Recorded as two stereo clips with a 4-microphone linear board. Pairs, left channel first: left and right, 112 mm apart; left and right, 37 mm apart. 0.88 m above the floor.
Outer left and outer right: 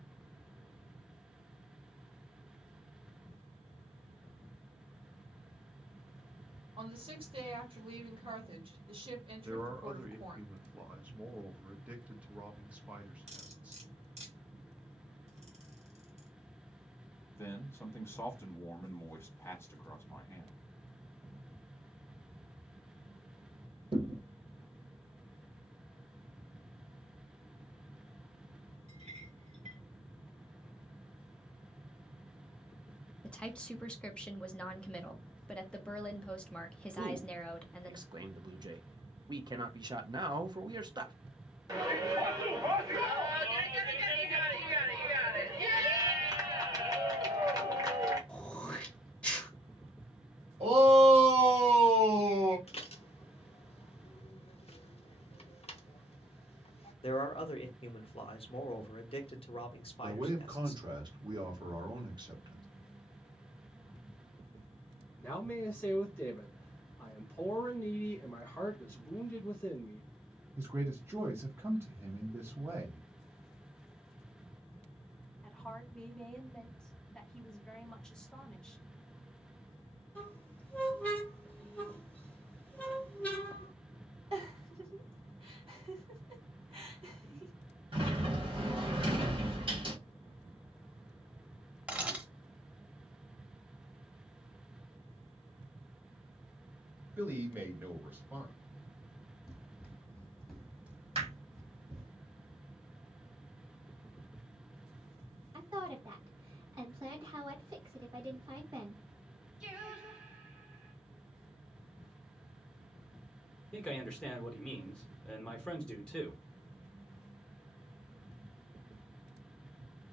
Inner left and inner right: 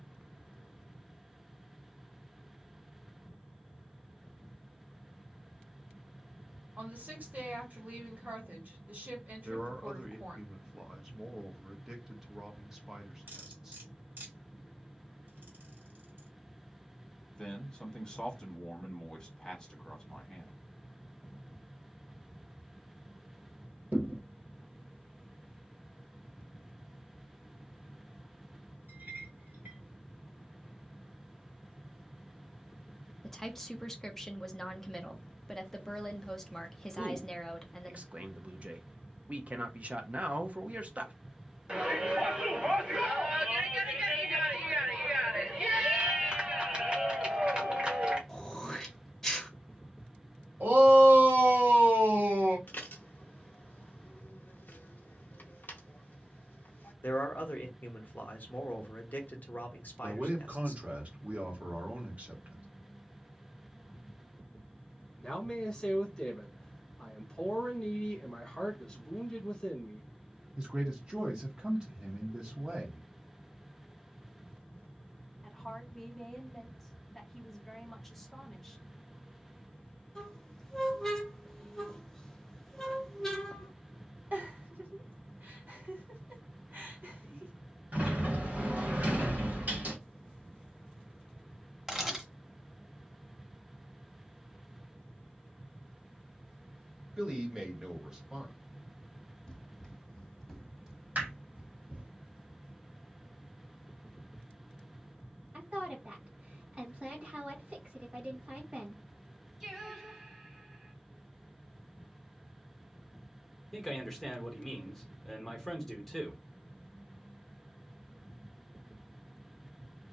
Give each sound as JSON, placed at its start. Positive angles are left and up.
{"t": 6.8, "sound": "a woman speaking", "side_deg": -50, "distance_m": 1.2}
{"t": 9.4, "sound": "a man speaking", "side_deg": -10, "distance_m": 0.5}
{"t": 13.3, "sound": "cutlery clinking", "side_deg": -75, "distance_m": 1.4}
{"t": 17.3, "sound": "a man speaking", "side_deg": 20, "distance_m": 0.8}
{"t": 23.9, "sound": "a thud", "side_deg": -55, "distance_m": 1.4}
{"t": 28.9, "sound": "a clink", "side_deg": -80, "distance_m": 1.3}
{"t": 33.2, "sound": "a woman speaking", "side_deg": 10, "distance_m": 0.6}
{"t": 37.0, "sound": "a man speaking", "side_deg": -40, "distance_m": 0.5}
{"t": 41.7, "sound": "a shout", "side_deg": -35, "distance_m": 1.2}
{"t": 48.3, "sound": "throat clearing", "side_deg": 10, "distance_m": 0.8}
{"t": 50.6, "sound": "a shout", "side_deg": -65, "distance_m": 1.4}
{"t": 52.7, "sound": "dishes clattering", "side_deg": 65, "distance_m": 0.6}
{"t": 57.0, "sound": "a man speaking", "side_deg": 55, "distance_m": 0.8}
{"t": 60.0, "sound": "a man speaking", "side_deg": -40, "distance_m": 1.0}
{"t": 65.2, "sound": "a man speaking", "side_deg": 20, "distance_m": 1.3}
{"t": 70.6, "sound": "a man speaking", "side_deg": -20, "distance_m": 0.7}
{"t": 75.4, "sound": "a woman speaking", "side_deg": 5, "distance_m": 0.7}
{"t": 80.2, "sound": "a squeak", "side_deg": 10, "distance_m": 0.6}
{"t": 84.3, "sound": "a giggle", "side_deg": -55, "distance_m": 1.4}
{"t": 87.9, "sound": "a sliding door", "side_deg": -50, "distance_m": 1.0}
{"t": 91.9, "sound": "a camera shutter", "side_deg": -10, "distance_m": 0.8}
{"t": 97.2, "sound": "a man speaking", "side_deg": -15, "distance_m": 1.0}
{"t": 99.5, "sound": "running footsteps", "side_deg": 25, "distance_m": 1.2}
{"t": 101.2, "sound": "hammering", "side_deg": -55, "distance_m": 1.2}
{"t": 105.5, "sound": "a woman speaking", "side_deg": -30, "distance_m": 1.5}
{"t": 109.6, "sound": "singing", "side_deg": -5, "distance_m": 1.1}
{"t": 113.7, "sound": "a man speaking", "side_deg": 10, "distance_m": 1.0}